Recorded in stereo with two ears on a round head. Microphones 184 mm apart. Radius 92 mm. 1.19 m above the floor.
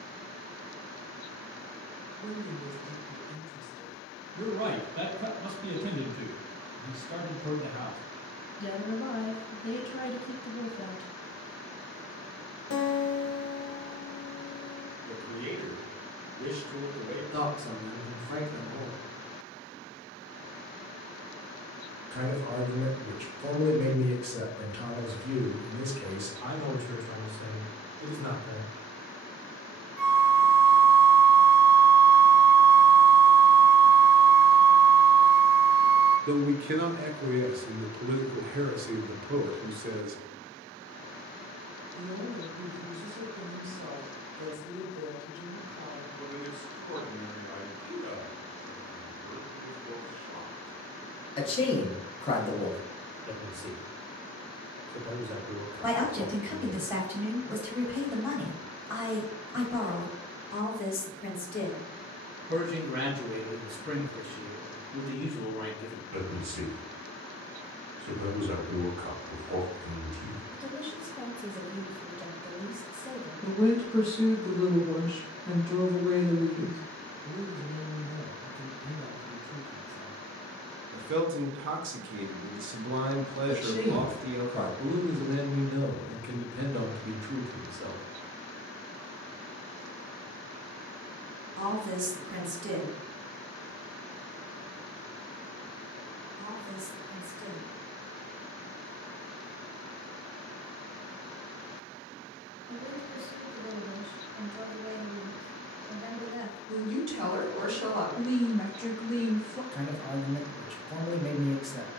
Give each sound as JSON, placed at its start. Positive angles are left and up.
{"t": 2.2, "sound": "a woman speaking", "side_deg": -45, "distance_m": 1.1}
{"t": 4.3, "sound": "a man speaking", "side_deg": -45, "distance_m": 1.1}
{"t": 8.6, "sound": "a woman speaking", "side_deg": 65, "distance_m": 0.9}
{"t": 12.7, "sound": "a guitar", "side_deg": 75, "distance_m": 0.7}
{"t": 15.1, "sound": "a man speaking", "side_deg": -50, "distance_m": 1.4}
{"t": 17.3, "sound": "a man speaking", "side_deg": -65, "distance_m": 1.7}
{"t": 22.1, "sound": "a man speaking", "side_deg": -55, "distance_m": 1.8}
{"t": 26.4, "sound": "a man speaking", "side_deg": -80, "distance_m": 1.6}
{"t": 30.0, "sound": "a flute", "side_deg": -55, "distance_m": 1.0}
{"t": 36.3, "sound": "a man speaking", "side_deg": -50, "distance_m": 0.6}
{"t": 41.9, "sound": "a woman speaking", "side_deg": -80, "distance_m": 1.7}
{"t": 46.1, "sound": "a man speaking", "side_deg": -80, "distance_m": 1.8}
{"t": 51.4, "sound": "a man speaking", "side_deg": 25, "distance_m": 0.9}
{"t": 53.2, "sound": "a man speaking", "side_deg": -85, "distance_m": 1.5}
{"t": 55.8, "sound": "a woman speaking", "side_deg": -10, "distance_m": 1.0}
{"t": 60.5, "sound": "a woman speaking", "side_deg": 45, "distance_m": 0.8}
{"t": 62.5, "sound": "a man speaking", "side_deg": -55, "distance_m": 1.3}
{"t": 66.1, "sound": "a man speaking", "side_deg": -65, "distance_m": 1.4}
{"t": 70.5, "sound": "a woman speaking", "side_deg": -5, "distance_m": 0.7}
{"t": 73.4, "sound": "a woman speaking", "side_deg": 5, "distance_m": 0.5}
{"t": 77.2, "sound": "a man speaking", "side_deg": -50, "distance_m": 1.2}
{"t": 80.9, "sound": "a man speaking", "side_deg": -65, "distance_m": 0.5}
{"t": 83.5, "sound": "a man speaking", "side_deg": -20, "distance_m": 1.1}
{"t": 84.8, "sound": "a man speaking", "side_deg": -50, "distance_m": 1.0}
{"t": 91.6, "sound": "a woman speaking", "side_deg": -60, "distance_m": 0.9}
{"t": 96.4, "sound": "a woman speaking", "side_deg": -55, "distance_m": 1.7}
{"t": 102.7, "sound": "a woman speaking", "side_deg": -25, "distance_m": 1.1}
{"t": 106.7, "sound": "a woman speaking", "side_deg": -65, "distance_m": 1.5}
{"t": 108.2, "sound": "a woman speaking", "side_deg": 5, "distance_m": 0.6}
{"t": 109.7, "sound": "a man speaking", "side_deg": 0, "distance_m": 0.7}